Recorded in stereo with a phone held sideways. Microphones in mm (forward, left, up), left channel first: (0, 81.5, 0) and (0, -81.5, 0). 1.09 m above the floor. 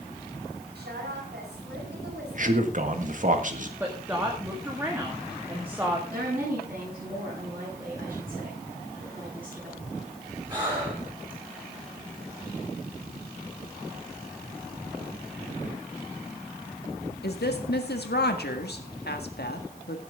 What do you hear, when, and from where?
0.8 s a woman speaking: 85° right, 6.5 m
2.3 s a man speaking: 50° right (ahead or behind), 1.7 m
3.8 s a woman speaking: 15° right (ahead or behind), 2 m
6.1 s a woman speaking: 60° right (ahead or behind), 8.5 m
10.5 s breathing: 30° right (ahead or behind), 5.5 m
17.2 s a woman speaking: 80° left, 1.7 m